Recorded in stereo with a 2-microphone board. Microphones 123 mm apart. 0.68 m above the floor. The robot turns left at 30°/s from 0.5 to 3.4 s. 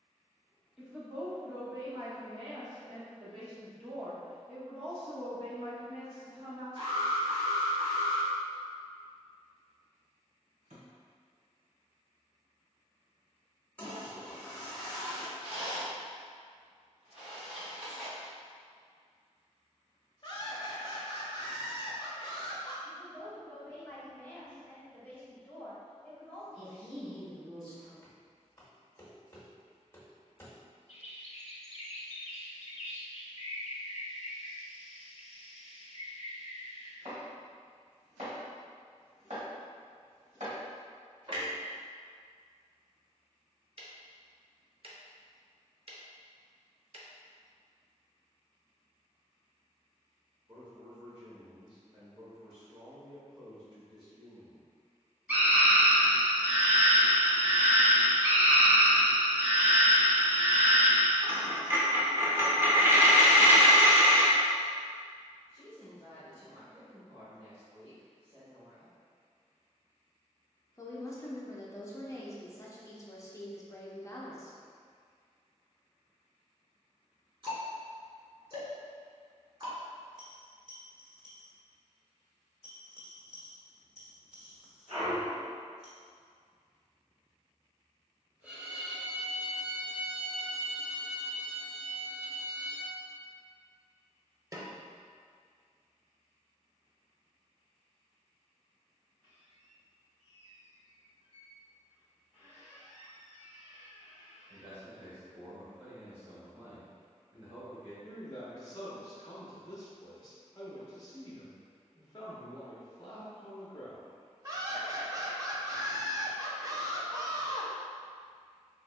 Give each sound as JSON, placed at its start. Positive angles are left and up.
{"t": 0.8, "sound": "a woman speaking", "azimuth_deg": -5, "distance_m": 0.9}
{"t": 6.8, "sound": "an alarm", "side_deg": -45, "distance_m": 1.7}
{"t": 10.7, "sound": "a thud", "side_deg": -65, "distance_m": 1.5}
{"t": 13.8, "sound": "a toilet flushing", "side_deg": 15, "distance_m": 0.9}
{"t": 15.4, "sound": "a rattle", "side_deg": -75, "distance_m": 1.4}
{"t": 20.2, "sound": "laughter", "side_deg": 40, "distance_m": 0.7}
{"t": 22.9, "sound": "a woman speaking", "side_deg": 15, "distance_m": 0.9}
{"t": 26.6, "sound": "a woman speaking", "side_deg": 0, "distance_m": 1.1}
{"t": 28.0, "sound": "knocking", "side_deg": 20, "distance_m": 0.8}
{"t": 30.9, "sound": "a bird", "side_deg": 60, "distance_m": 0.6}
{"t": 37.0, "sound": "chopping", "side_deg": -80, "distance_m": 2.0}
{"t": 41.3, "sound": "a clunk", "side_deg": -45, "distance_m": 0.7}
{"t": 43.8, "sound": "ticking", "side_deg": -50, "distance_m": 0.6}
{"t": 50.5, "sound": "a man speaking", "side_deg": -40, "distance_m": 1.3}
{"t": 55.3, "sound": "a scream", "side_deg": -15, "distance_m": 0.9}
{"t": 61.2, "sound": "a dropped coin", "side_deg": -20, "distance_m": 0.7}
{"t": 65.5, "sound": "a woman speaking", "side_deg": -45, "distance_m": 1.1}
{"t": 70.8, "sound": "a woman speaking", "side_deg": 25, "distance_m": 0.5}
{"t": 77.4, "sound": "ticking", "side_deg": -45, "distance_m": 1.3}
{"t": 80.2, "sound": "a dropped coin", "side_deg": -5, "distance_m": 0.9}
{"t": 84.9, "sound": "a clunk", "side_deg": -65, "distance_m": 1.7}
{"t": 88.4, "sound": "a violin", "side_deg": -10, "distance_m": 1.1}
{"t": 94.5, "sound": "a snare drum", "side_deg": -25, "distance_m": 0.5}
{"t": 99.2, "sound": "a squeak", "side_deg": -80, "distance_m": 1.6}
{"t": 104.5, "sound": "a man speaking", "side_deg": -45, "distance_m": 1.0}
{"t": 108.0, "sound": "a man speaking", "side_deg": 30, "distance_m": 0.6}
{"t": 114.4, "sound": "laughter", "side_deg": -30, "distance_m": 0.6}